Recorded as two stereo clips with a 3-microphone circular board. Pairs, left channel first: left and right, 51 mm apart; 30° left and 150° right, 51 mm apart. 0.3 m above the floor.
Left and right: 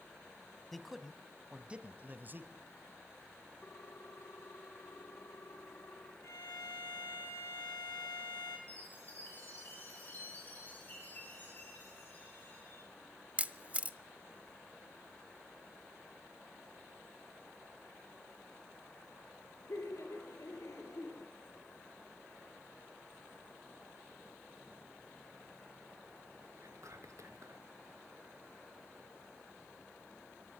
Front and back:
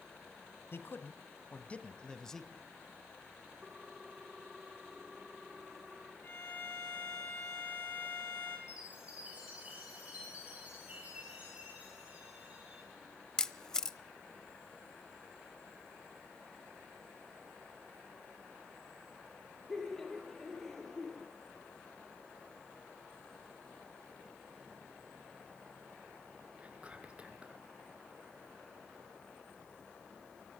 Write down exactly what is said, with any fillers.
They couldn't or didn't live as equal.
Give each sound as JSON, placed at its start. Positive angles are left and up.
{"t": 0.7, "sound": "a man speaking", "azimuth_deg": 5, "distance_m": 1.9}
{"t": 3.6, "sound": "a ringtone", "azimuth_deg": 140, "distance_m": 1.9}
{"t": 6.2, "sound": "a violin", "azimuth_deg": 75, "distance_m": 4.5}
{"t": 8.7, "sound": "a chime", "azimuth_deg": 145, "distance_m": 8.0}
{"t": 13.4, "sound": "a camera shutter", "azimuth_deg": -40, "distance_m": 1.0}
{"t": 19.7, "sound": "laughter", "azimuth_deg": 115, "distance_m": 7.0}
{"t": 26.6, "sound": "whispering", "azimuth_deg": -85, "distance_m": 4.0}